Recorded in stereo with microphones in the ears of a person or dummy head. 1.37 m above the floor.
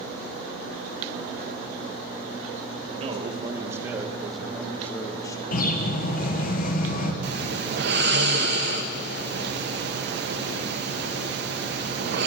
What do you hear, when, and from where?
2.9 s a man speaking: 40° right (ahead or behind), 1.8 m; by 5.4 s 15° left (ahead or behind), 2.5 m
5.5 s a bird: 45° left (ahead or behind), 1.1 m
7.2 s snoring: 60° right (ahead or behind), 1.0 m